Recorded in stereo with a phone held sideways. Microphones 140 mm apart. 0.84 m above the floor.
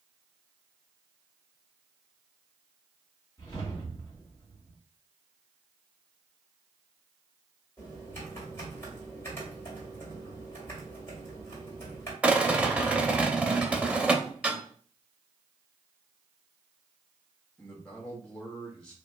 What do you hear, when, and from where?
3.4 s a whoosh: 30° left (ahead or behind), 1.7 m
7.8 s typing on a keyboard: 20° left (ahead or behind), 1.7 m
12.2 s a rattle: 10° right (ahead or behind), 0.5 m
17.6 s a man speaking: 5° left (ahead or behind), 1.2 m